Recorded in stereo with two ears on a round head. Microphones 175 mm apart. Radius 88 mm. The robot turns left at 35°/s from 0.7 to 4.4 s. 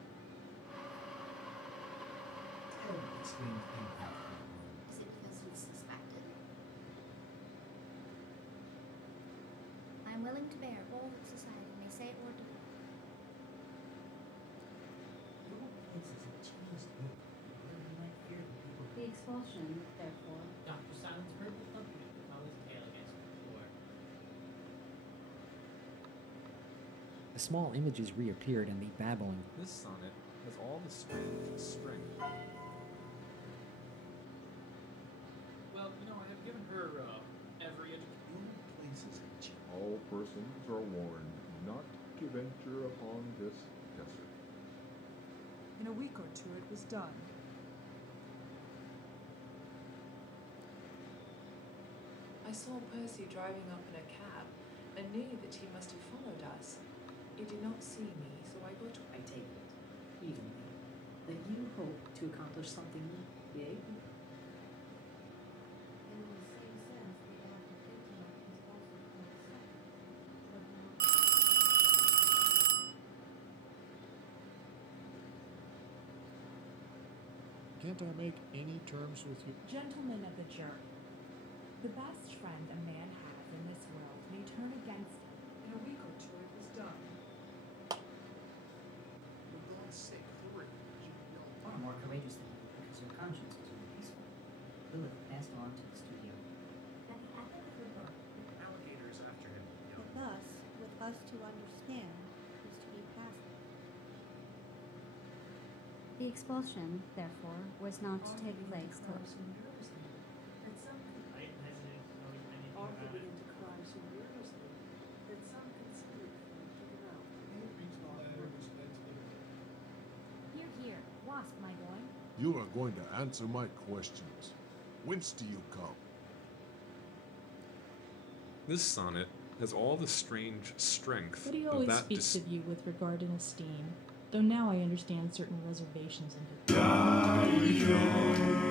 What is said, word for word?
Explain the thing about it. Is it because you've suspected? I am willing to bear all that society may say or do. Your places have changed me. You might fear the people. The expulsion, therefore. Doctor Silence purple company with all his tail against the floor. The small images reappeared in the babbling. This sonnet has all the strength of string. Well, you know, I have given her uh, every education. Places have changed. All persons are warned not to venture upon this desert. In a week or two, it was done. I saw Percy driving up in a cab and knew that he must have followed us. He did not see me, so I got... I take it, evenly, that you hope to accomplish something big. Can't I make any terms with you? Gentlemen of the jury, the best friend a man has in this world may turn against him. In a week or two it was done. For God's sake, hurry. Far more courageous than you, because your conscience was peaceful. Lilith passed on to the studio. At the end of her book, alligators after him. But thus, with us to understand, is to be passive. The expulsion, therefore, was not to take place till... I am hesitant to tell you anything about it. Begin to cry so nervously that some considered him out. Here, here, Wasp, my boy. You are going to answer my questions. Whence do you come? This sonnet has all the strange strength but he always of that speaks of you with regard and esteem. Though now I understand certain reservations in his...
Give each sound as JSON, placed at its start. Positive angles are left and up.
{"t": 2.7, "sound": "a man speaking", "azimuth_deg": 60, "distance_m": 5.5}
{"t": 4.9, "sound": "a woman speaking", "side_deg": -65, "distance_m": 2.5}
{"t": 10.1, "sound": "a woman speaking", "side_deg": -45, "distance_m": 1.5}
{"t": 15.4, "sound": "a man speaking", "side_deg": -20, "distance_m": 6.5}
{"t": 19.0, "sound": "a woman speaking", "side_deg": 10, "distance_m": 2.0}
{"t": 20.6, "sound": "a man speaking", "side_deg": -25, "distance_m": 4.0}
{"t": 27.4, "sound": "a man speaking", "side_deg": -35, "distance_m": 0.6}
{"t": 29.6, "sound": "a man speaking", "side_deg": 20, "distance_m": 0.7}
{"t": 31.1, "sound": "a piano", "side_deg": -10, "distance_m": 5.5}
{"t": 35.7, "sound": "a man speaking", "side_deg": -25, "distance_m": 2.5}
{"t": 38.3, "sound": "a man speaking", "side_deg": -50, "distance_m": 1.8}
{"t": 39.7, "sound": "a man speaking", "side_deg": 10, "distance_m": 0.8}
{"t": 45.8, "sound": "a woman speaking", "side_deg": -15, "distance_m": 1.1}
{"t": 52.4, "sound": "a woman speaking", "side_deg": 0, "distance_m": 3.0}
{"t": 59.1, "sound": "a man speaking", "side_deg": 0, "distance_m": 1.8}
{"t": 66.1, "sound": "a woman speaking", "side_deg": 10, "distance_m": 4.5}
{"t": 71.0, "sound": "a phone ringing", "side_deg": -50, "distance_m": 0.7}
{"t": 77.8, "sound": "a man speaking", "side_deg": -25, "distance_m": 0.5}
{"t": 79.6, "sound": "a woman speaking", "side_deg": -25, "distance_m": 1.3}
{"t": 85.6, "sound": "a woman speaking", "side_deg": -10, "distance_m": 5.0}
{"t": 87.9, "sound": "a clap", "side_deg": -20, "distance_m": 0.8}
{"t": 89.5, "sound": "a woman speaking", "side_deg": -65, "distance_m": 2.0}
{"t": 91.6, "sound": "a man speaking", "side_deg": -15, "distance_m": 5.5}
{"t": 97.1, "sound": "a woman speaking", "side_deg": -30, "distance_m": 4.0}
{"t": 98.5, "sound": "a man speaking", "side_deg": -60, "distance_m": 3.0}
{"t": 100.0, "sound": "a woman speaking", "side_deg": -25, "distance_m": 1.6}
{"t": 106.2, "sound": "a woman speaking", "side_deg": 15, "distance_m": 0.7}
{"t": 108.2, "sound": "a woman speaking", "side_deg": -55, "distance_m": 3.5}
{"t": 111.3, "sound": "a man speaking", "side_deg": -10, "distance_m": 3.5}
{"t": 112.8, "sound": "a woman speaking", "side_deg": -5, "distance_m": 2.5}
{"t": 117.5, "sound": "a man speaking", "side_deg": -35, "distance_m": 3.5}
{"t": 120.5, "sound": "a woman speaking", "side_deg": -20, "distance_m": 0.7}
{"t": 122.4, "sound": "a man speaking", "side_deg": -20, "distance_m": 0.5}
{"t": 128.7, "sound": "a man speaking", "side_deg": 50, "distance_m": 0.8}
{"t": 131.4, "sound": "a woman speaking", "side_deg": -25, "distance_m": 0.6}
{"t": 136.7, "sound": "singing", "side_deg": 5, "distance_m": 0.9}